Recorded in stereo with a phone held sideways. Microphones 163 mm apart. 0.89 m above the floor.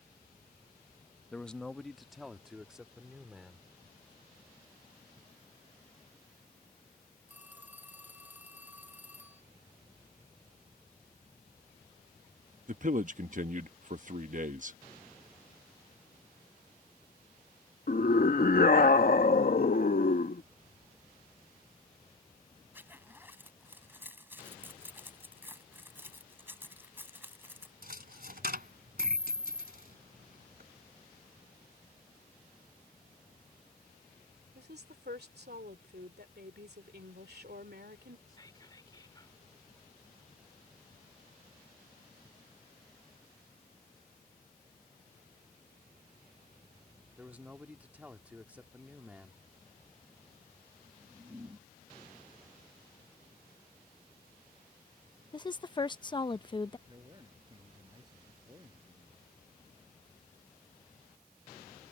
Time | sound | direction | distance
1.3 | a man speaking | 10° left (ahead or behind) | ?
7.3 | a phone ringing | 10° right (ahead or behind) | ?
12.7 | a man speaking | 50° right (ahead or behind) | ?
17.9 | a scream | 65° left (ahead or behind) | ?
22.8 | a zipper | 10° right (ahead or behind) | ?
27.8 | a dropped coin | 65° right (ahead or behind) | ?
34.5 | a woman speaking | 80° right | ?
38.3 | whispering | 25° left (ahead or behind) | ?
47.2 | a man speaking | 10° right (ahead or behind) | ?
50.8 | a whoosh | 20° right (ahead or behind) | ?
55.3 | a woman speaking | 30° left (ahead or behind) | ?
56.9 | a man speaking | 25° right (ahead or behind) | ?